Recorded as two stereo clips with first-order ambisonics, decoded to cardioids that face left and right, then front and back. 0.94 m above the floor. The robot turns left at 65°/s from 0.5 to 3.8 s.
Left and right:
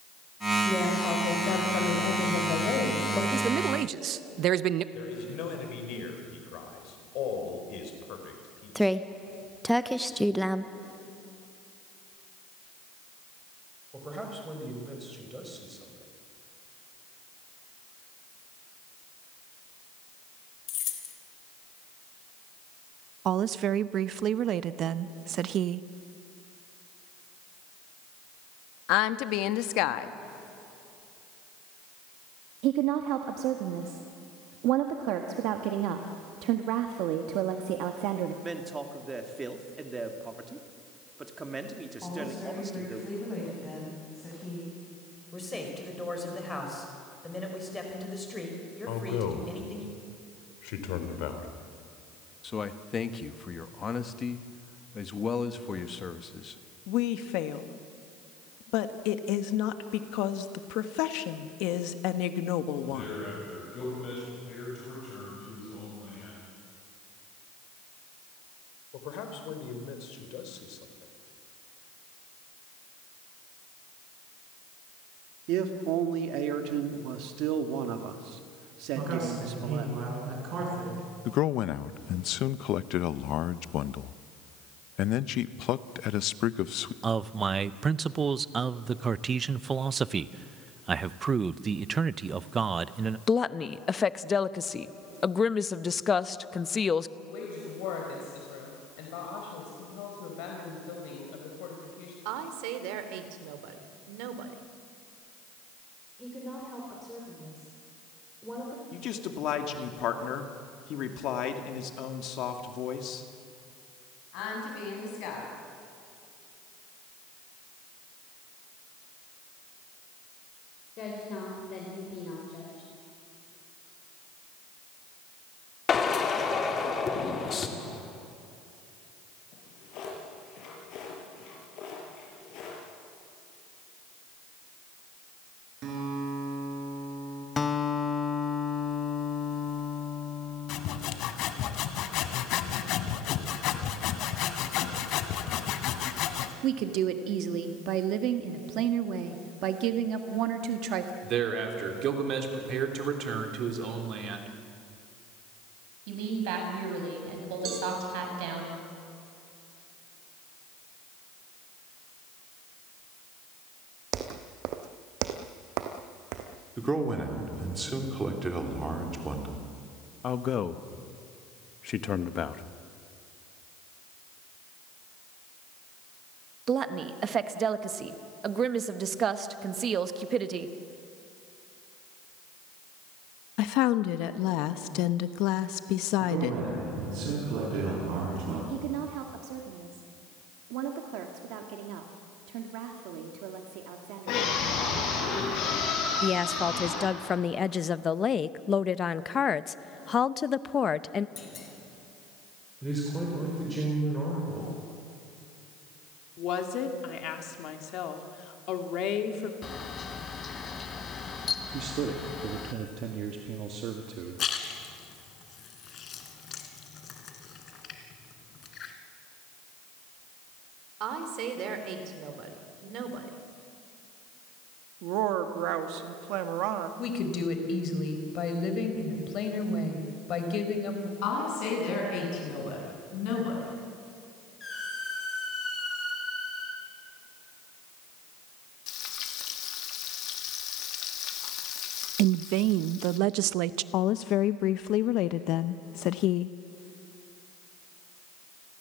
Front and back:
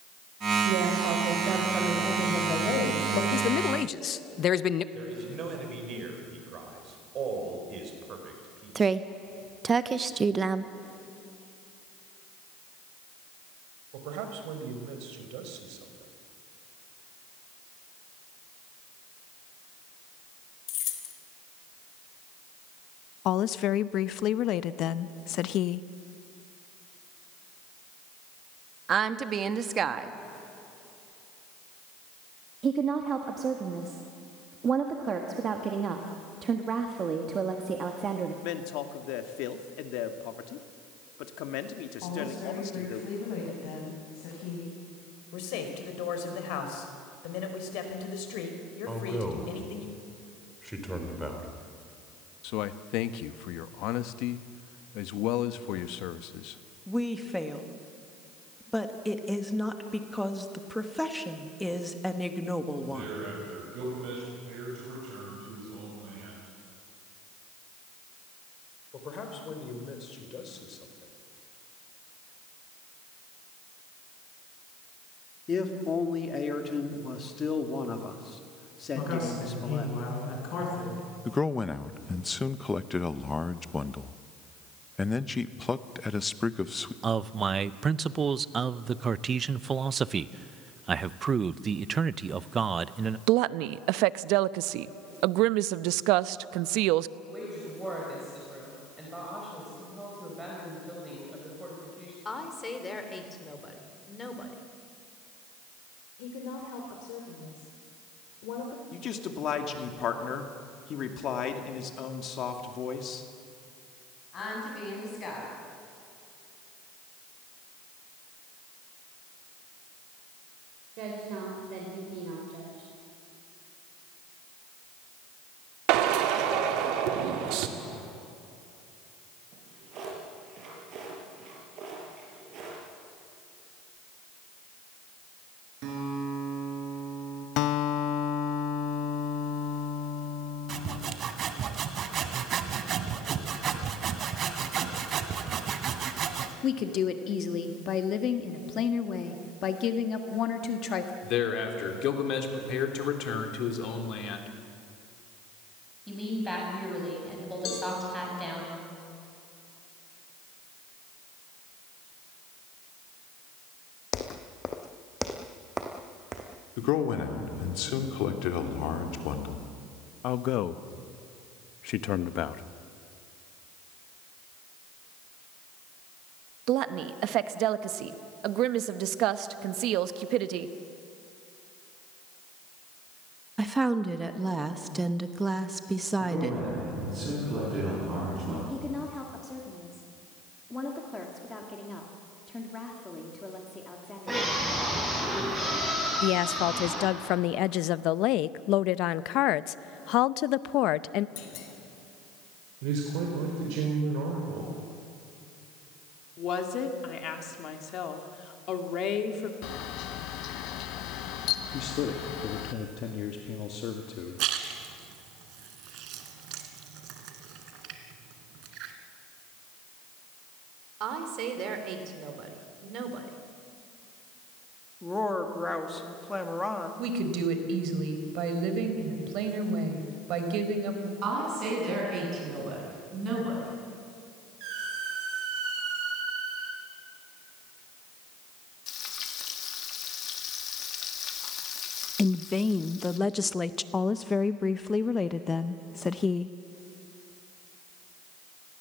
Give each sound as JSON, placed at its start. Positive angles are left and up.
{"t": 0.7, "sound": "a woman speaking", "azimuth_deg": 180, "distance_m": 4.5}
{"t": 3.3, "sound": "a man speaking", "azimuth_deg": -20, "distance_m": 0.8}
{"t": 4.9, "sound": "a man speaking", "azimuth_deg": 125, "distance_m": 5.0}
{"t": 8.8, "sound": "a woman speaking", "azimuth_deg": 180, "distance_m": 0.8}
{"t": 13.9, "sound": "a man speaking", "azimuth_deg": -175, "distance_m": 4.0}
{"t": 20.7, "sound": "keys jangling", "azimuth_deg": 45, "distance_m": 3.0}
{"t": 23.2, "sound": "a woman speaking", "azimuth_deg": -40, "distance_m": 0.7}
{"t": 28.9, "sound": "a woman speaking", "azimuth_deg": 115, "distance_m": 1.1}
{"t": 32.6, "sound": "a woman speaking", "azimuth_deg": -115, "distance_m": 1.5}
{"t": 38.4, "sound": "a man speaking", "azimuth_deg": -15, "distance_m": 2.0}
{"t": 42.0, "sound": "a woman speaking", "azimuth_deg": 15, "distance_m": 5.5}
{"t": 45.3, "sound": "a man speaking", "azimuth_deg": 10, "distance_m": 5.0}
{"t": 48.9, "sound": "a man speaking", "azimuth_deg": 90, "distance_m": 3.5}
{"t": 52.4, "sound": "a man speaking", "azimuth_deg": 20, "distance_m": 1.2}
{"t": 56.9, "sound": "a woman speaking", "azimuth_deg": 90, "distance_m": 1.6}
{"t": 62.9, "sound": "a man speaking", "azimuth_deg": 145, "distance_m": 6.5}
{"t": 68.9, "sound": "a man speaking", "azimuth_deg": 60, "distance_m": 4.0}
{"t": 75.5, "sound": "a man speaking", "azimuth_deg": -65, "distance_m": 2.5}
{"t": 79.0, "sound": "a man speaking", "azimuth_deg": -40, "distance_m": 8.5}
{"t": 81.2, "sound": "a man speaking", "azimuth_deg": 75, "distance_m": 0.7}
{"t": 87.0, "sound": "a man speaking", "azimuth_deg": -135, "distance_m": 0.5}
{"t": 93.3, "sound": "a woman speaking", "azimuth_deg": 160, "distance_m": 0.6}
{"t": 97.2, "sound": "a woman speaking", "azimuth_deg": 95, "distance_m": 4.5}
{"t": 102.2, "sound": "a woman speaking", "azimuth_deg": -75, "distance_m": 3.0}
{"t": 106.2, "sound": "a woman speaking", "azimuth_deg": 0, "distance_m": 3.5}
{"t": 108.9, "sound": "a man speaking", "azimuth_deg": 50, "distance_m": 2.5}
{"t": 114.3, "sound": "a woman speaking", "azimuth_deg": 65, "distance_m": 9.0}
{"t": 121.0, "sound": "a woman speaking", "azimuth_deg": 145, "distance_m": 4.5}
{"t": 125.9, "sound": "a drill", "azimuth_deg": 155, "distance_m": 2.0}
{"t": 129.5, "sound": "a drawer", "azimuth_deg": 130, "distance_m": 7.5}
{"t": 135.8, "sound": "a guitar", "azimuth_deg": -140, "distance_m": 6.5}
{"t": 137.6, "sound": "a guitar", "azimuth_deg": 15, "distance_m": 1.4}
{"t": 140.7, "sound": "sawing", "azimuth_deg": 125, "distance_m": 1.9}
{"t": 146.6, "sound": "a woman speaking", "azimuth_deg": -50, "distance_m": 1.6}
{"t": 151.2, "sound": "a man speaking", "azimuth_deg": -40, "distance_m": 3.5}
{"t": 156.1, "sound": "a woman speaking", "azimuth_deg": -90, "distance_m": 7.0}
{"t": 157.7, "sound": "a cowbell", "azimuth_deg": -40, "distance_m": 6.5}
{"t": 164.1, "sound": "footsteps", "azimuth_deg": -45, "distance_m": 1.8}
{"t": 166.8, "sound": "a man speaking", "azimuth_deg": -15, "distance_m": 3.0}
{"t": 170.2, "sound": "a man speaking", "azimuth_deg": 35, "distance_m": 1.0}
{"t": 176.7, "sound": "a woman speaking", "azimuth_deg": -150, "distance_m": 1.1}
{"t": 183.6, "sound": "a woman speaking", "azimuth_deg": 100, "distance_m": 1.1}
{"t": 186.2, "sound": "a man speaking", "azimuth_deg": -115, "distance_m": 9.5}
{"t": 188.7, "sound": "a woman speaking", "azimuth_deg": -80, "distance_m": 2.5}
{"t": 194.3, "sound": "a scream", "azimuth_deg": 100, "distance_m": 7.0}
{"t": 196.2, "sound": "a woman speaking", "azimuth_deg": 25, "distance_m": 0.6}
{"t": 201.4, "sound": "a clunk", "azimuth_deg": 25, "distance_m": 2.5}
{"t": 202.8, "sound": "a man speaking", "azimuth_deg": -175, "distance_m": 4.0}
{"t": 206.4, "sound": "a woman speaking", "azimuth_deg": 50, "distance_m": 2.5}
{"t": 209.6, "sound": "a camera shutter", "azimuth_deg": 25, "distance_m": 1.5}
{"t": 211.7, "sound": "a man speaking", "azimuth_deg": -45, "distance_m": 1.8}
{"t": 214.4, "sound": "a splash", "azimuth_deg": 150, "distance_m": 2.0}
{"t": 221.0, "sound": "a woman speaking", "azimuth_deg": -135, "distance_m": 3.5}
{"t": 225.0, "sound": "a woman speaking", "azimuth_deg": -80, "distance_m": 2.0}
{"t": 227.0, "sound": "a woman speaking", "azimuth_deg": 145, "distance_m": 4.0}
{"t": 231.2, "sound": "a woman speaking", "azimuth_deg": 120, "distance_m": 8.0}
{"t": 234.6, "sound": "a squeak", "azimuth_deg": 160, "distance_m": 8.0}
{"t": 238.9, "sound": "frying", "azimuth_deg": 50, "distance_m": 2.5}
{"t": 242.2, "sound": "a woman speaking", "azimuth_deg": -80, "distance_m": 0.7}
{"t": 243.9, "sound": "a woman speaking", "azimuth_deg": 70, "distance_m": 0.6}